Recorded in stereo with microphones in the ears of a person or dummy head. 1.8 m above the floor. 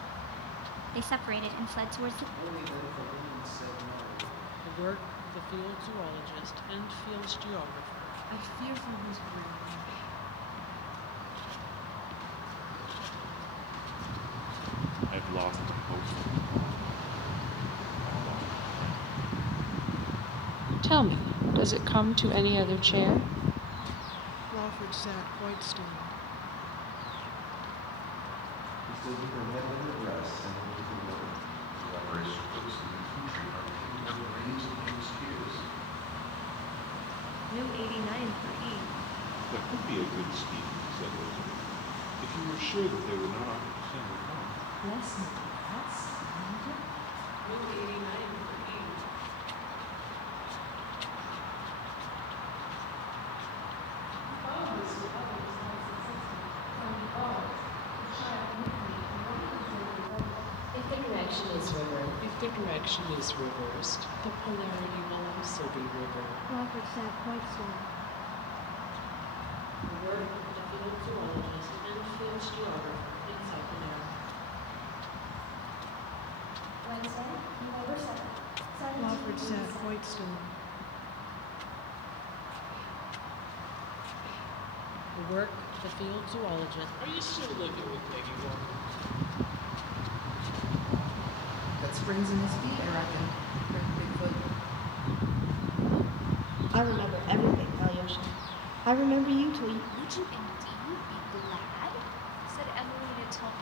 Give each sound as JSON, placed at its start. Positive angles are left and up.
{"t": 0.9, "sound": "a woman speaking", "side_deg": -65, "distance_m": 0.7}
{"t": 2.4, "sound": "a man speaking", "side_deg": -45, "distance_m": 3.5}
{"t": 4.6, "sound": "a woman speaking", "side_deg": 60, "distance_m": 1.4}
{"t": 8.3, "sound": "a woman speaking", "side_deg": -80, "distance_m": 2.0}
{"t": 15.1, "sound": "a man speaking", "side_deg": -40, "distance_m": 1.1}
{"t": 20.8, "sound": "a woman speaking", "side_deg": -20, "distance_m": 0.9}
{"t": 24.5, "sound": "a woman speaking", "side_deg": 50, "distance_m": 0.9}
{"t": 28.9, "sound": "a man speaking", "side_deg": -10, "distance_m": 4.0}
{"t": 31.7, "sound": "a man speaking", "side_deg": -5, "distance_m": 9.0}
{"t": 37.5, "sound": "a woman speaking", "side_deg": -5, "distance_m": 1.9}
{"t": 39.5, "sound": "a man speaking", "side_deg": -5, "distance_m": 2.0}
{"t": 44.8, "sound": "a woman speaking", "side_deg": 5, "distance_m": 2.5}
{"t": 47.4, "sound": "a woman speaking", "side_deg": 80, "distance_m": 5.5}
{"t": 54.3, "sound": "a woman speaking", "side_deg": 25, "distance_m": 8.5}
{"t": 60.7, "sound": "a woman speaking", "side_deg": 20, "distance_m": 6.5}
{"t": 62.2, "sound": "a woman speaking", "side_deg": 45, "distance_m": 3.5}
{"t": 66.5, "sound": "a woman speaking", "side_deg": 0, "distance_m": 0.8}
{"t": 69.9, "sound": "a woman speaking", "side_deg": -35, "distance_m": 5.5}
{"t": 76.8, "sound": "a woman speaking", "side_deg": -20, "distance_m": 5.5}
{"t": 79.0, "sound": "a woman speaking", "side_deg": 40, "distance_m": 1.9}
{"t": 85.2, "sound": "a woman speaking", "side_deg": 50, "distance_m": 1.0}
{"t": 87.0, "sound": "a woman speaking", "side_deg": 30, "distance_m": 5.5}
{"t": 91.8, "sound": "a woman speaking", "side_deg": -20, "distance_m": 2.5}
{"t": 96.7, "sound": "a woman speaking", "side_deg": -30, "distance_m": 2.5}
{"t": 99.9, "sound": "a woman speaking", "side_deg": 55, "distance_m": 1.6}